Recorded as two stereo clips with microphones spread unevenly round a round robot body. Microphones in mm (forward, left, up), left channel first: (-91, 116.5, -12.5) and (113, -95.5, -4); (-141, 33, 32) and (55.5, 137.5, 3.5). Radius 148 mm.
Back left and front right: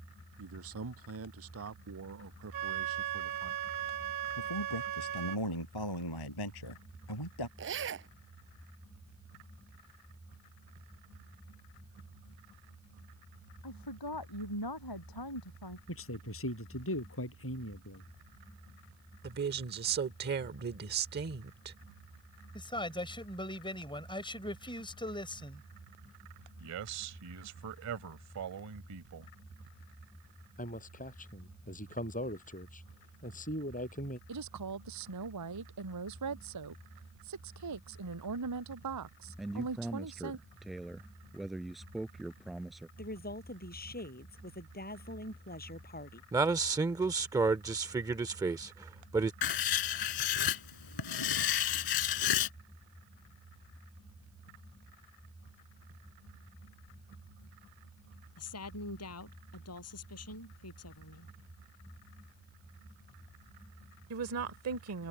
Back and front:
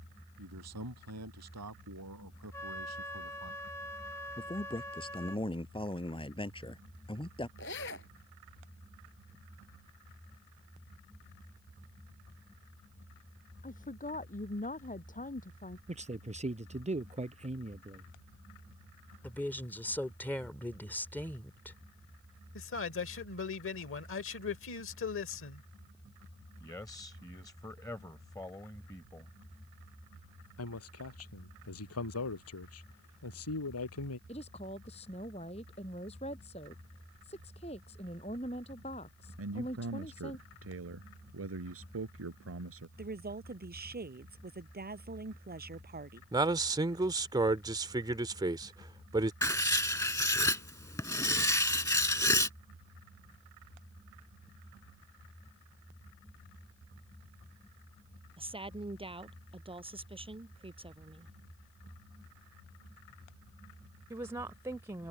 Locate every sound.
0.4 s a man speaking: straight ahead
2.5 s a flute: 70° right
4.4 s a man speaking: 140° left
7.6 s a zipper: 100° right
13.6 s a woman speaking: 155° left
15.9 s a man speaking: 90° left
19.2 s a woman speaking: 65° right
22.6 s a man speaking: 155° right
26.6 s a man speaking: 70° right
30.6 s a man speaking: 160° right
34.3 s a woman speaking: 80° right
39.4 s a man speaking: 45° left
43.0 s a woman speaking: 75° left
46.3 s a man speaking: 20° left
49.4 s writing: 130° left
58.4 s a woman speaking: 95° left
64.1 s a woman speaking: 40° right